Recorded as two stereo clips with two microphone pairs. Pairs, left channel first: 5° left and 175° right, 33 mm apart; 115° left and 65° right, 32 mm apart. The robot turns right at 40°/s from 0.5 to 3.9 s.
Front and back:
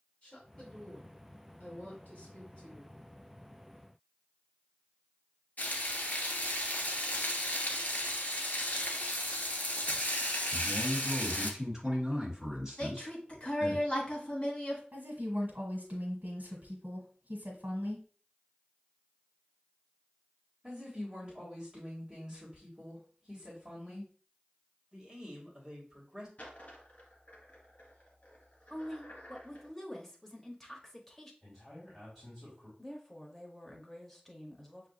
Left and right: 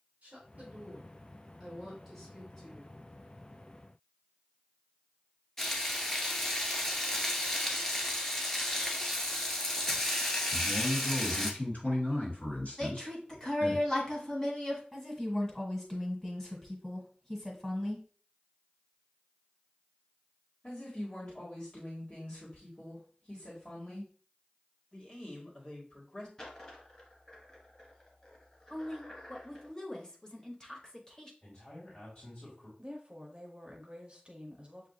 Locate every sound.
0.2 s a woman speaking: 50° right, 3.5 m; by 3.0 s 50° left, 3.5 m
5.6 s frying: 35° left, 0.9 m
10.5 s a man speaking: 110° left, 2.5 m
12.8 s a woman speaking: 50° left, 2 m
14.9 s a woman speaking: 175° right, 1.6 m
20.6 s a woman speaking: 120° left, 1.6 m
24.9 s a man speaking: 130° left, 1.4 m
26.4 s a dropped coin: 45° left, 1.5 m
28.7 s a woman speaking: 70° left, 0.9 m
31.4 s a man speaking: 100° left, 2.5 m
32.8 s a woman speaking: 70° right, 1.0 m